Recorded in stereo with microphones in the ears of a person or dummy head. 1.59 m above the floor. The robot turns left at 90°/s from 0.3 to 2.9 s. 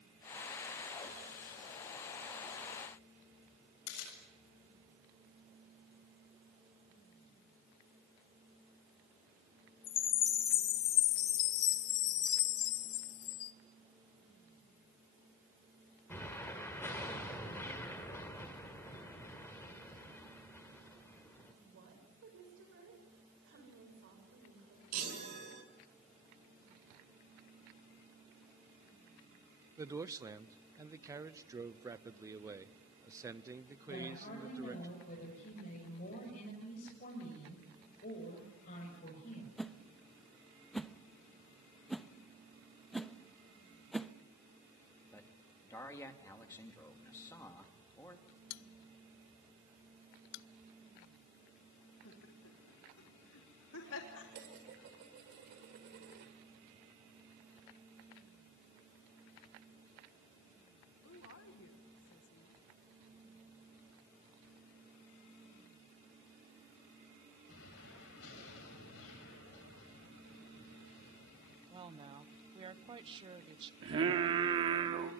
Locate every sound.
3.9 s a camera shutter: 85° left, 7.5 m
9.8 s a chime: 30° left (ahead or behind), 1.1 m
16.1 s an explosion: 15° left (ahead or behind), 1.9 m
21.6 s a woman speaking: 55° right (ahead or behind), 7.5 m
24.9 s a chime: 50° right (ahead or behind), 8 m
29.8 s a man speaking: 15° right (ahead or behind), 0.7 m
33.9 s a woman speaking: 45° left (ahead or behind), 6.5 m
39.6 s a whoosh: centre (ahead or behind), 1.1 m
45.1 s a man speaking: 15° left (ahead or behind), 2.5 m
48.5 s a bell: 60° left (ahead or behind), 0.5 m
52.0 s laughter: 80° left, 3 m
54.3 s dishes clattering: 60° right (ahead or behind), 4.5 m
61.0 s a woman speaking: 70° left (ahead or behind), 1.9 m
67.5 s an explosion: 75° left (ahead or behind), 6.5 m
71.7 s a woman speaking: 25° right (ahead or behind), 1.0 m
73.8 s singing: 25° right (ahead or behind), 1.4 m